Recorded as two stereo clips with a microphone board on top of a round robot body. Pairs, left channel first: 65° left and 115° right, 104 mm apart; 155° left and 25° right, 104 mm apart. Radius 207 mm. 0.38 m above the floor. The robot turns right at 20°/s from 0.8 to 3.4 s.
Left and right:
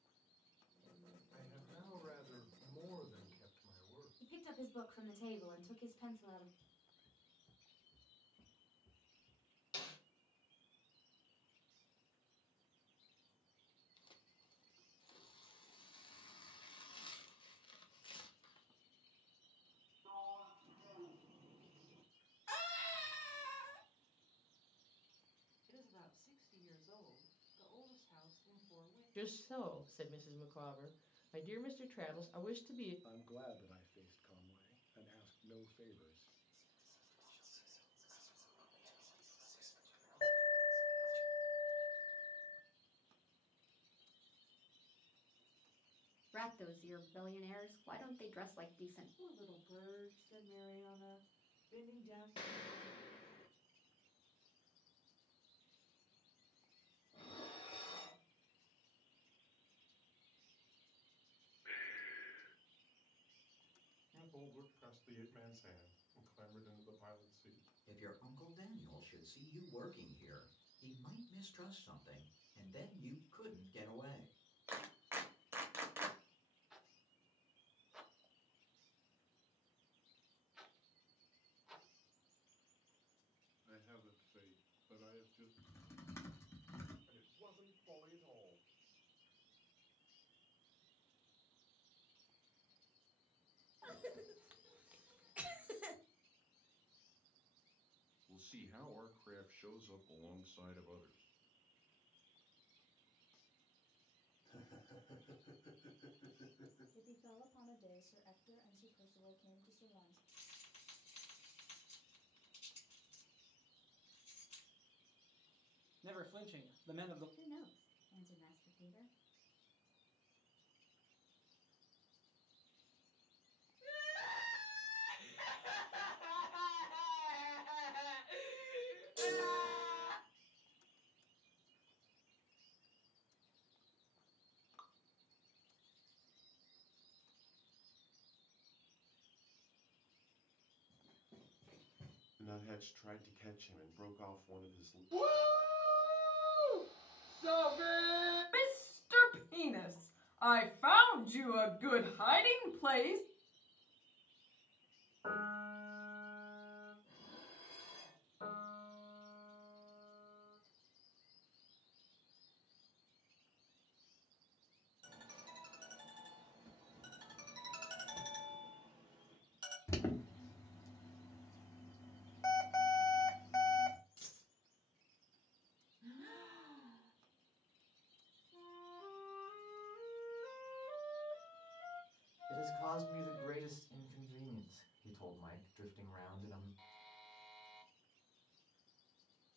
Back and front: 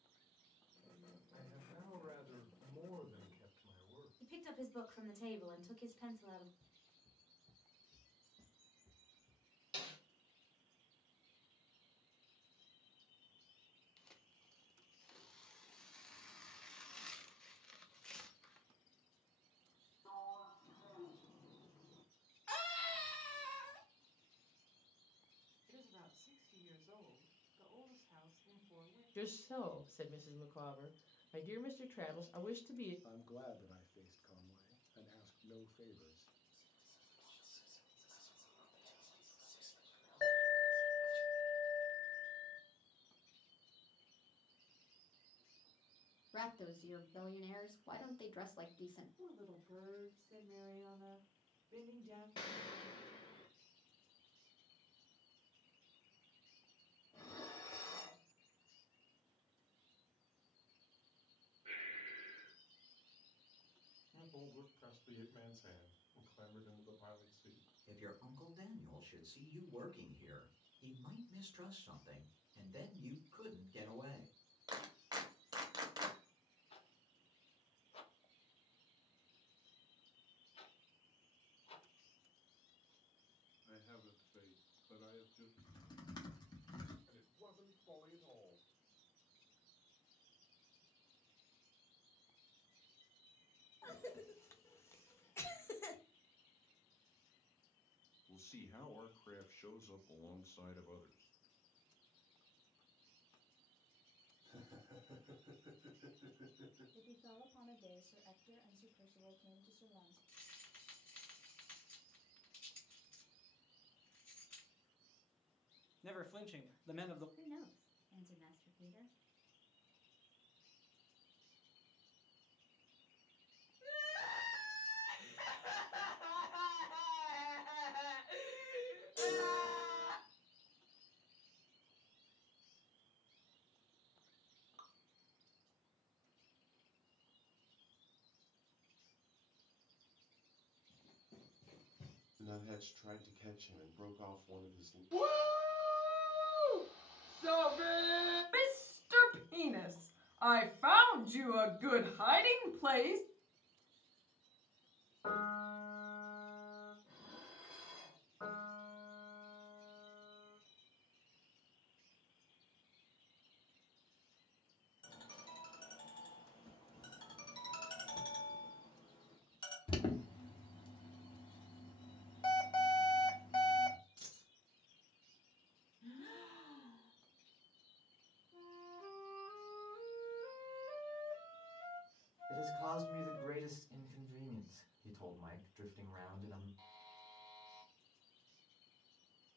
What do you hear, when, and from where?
1.3 s a man speaking: 40° right, 1.2 m; by 4.1 s straight ahead, 1.2 m
4.2 s a woman speaking: 70° left, 2 m
6.6 s footsteps: 20° right, 0.6 m; by 9.4 s 40° left, 1.7 m
9.7 s a snare drum: 20° left, 1.6 m
14.0 s tearing paper: 75° left, 0.7 m
20.1 s a sliding door: 140° right, 0.7 m
22.5 s a scream: 95° left, 1.5 m
25.7 s a woman speaking: 35° left, 1.5 m
29.1 s a woman speaking: 130° left, 0.9 m
33.0 s a man speaking: 140° left, 0.8 m
36.5 s whispering: 175° right, 1.4 m
40.2 s an alarm: 70° left, 2.5 m
46.3 s a woman speaking: 135° left, 1.0 m
49.2 s a woman speaking: 35° left, 1.5 m
52.4 s an explosion: 110° left, 0.5 m
57.1 s dishes clattering: 95° left, 0.9 m
61.6 s breathing: straight ahead, 0.8 m
64.1 s a man speaking: 165° left, 1.5 m
67.9 s a man speaking: 25° left, 2.0 m
74.7 s a clap: 50° right, 1.0 m
76.7 s a zipper: 160° left, 0.7 m
83.7 s a man speaking: 160° right, 1.3 m
85.6 s typing on a keyboard: 125° left, 1.0 m
87.1 s a man speaking: 130° right, 1.7 m
93.8 s a cough: 175° right, 0.9 m
98.3 s a man speaking: 175° right, 1.0 m
104.5 s laughter: 25° left, 2 m
106.9 s a woman speaking: 90° left, 1.4 m
110.3 s keys jangling: 80° left, 2 m
116.0 s a man speaking: 115° right, 0.9 m
117.4 s a woman speaking: 55° left, 0.8 m
123.8 s crying: 95° left, 0.8 m
129.2 s a chime: 135° right, 1.5 m
134.8 s dripping: 20° right, 0.5 m
140.9 s running footsteps: 170° right, 0.8 m; by 142.2 s 145° left, 1.1 m
142.4 s a man speaking: 5° right, 1.1 m
145.1 s a shout: 100° right, 1.9 m
148.5 s a shout: 20° left, 0.8 m
155.2 s a piano: 160° right, 1.4 m
157.0 s dishes clattering: 60° left, 1.3 m
158.4 s a piano: 80° left, 1.9 m
165.0 s a ringtone: 160° right, 1.2 m
169.9 s an alarm: 125° left, 0.9 m
174.2 s a dropped coin: 30° left, 1.4 m
176.0 s a gasp: 175° right, 1.5 m
178.5 s a flute: 105° left, 1.1 m
182.5 s a man speaking: 30° left, 2 m
186.8 s a buzzer: 20° right, 1.1 m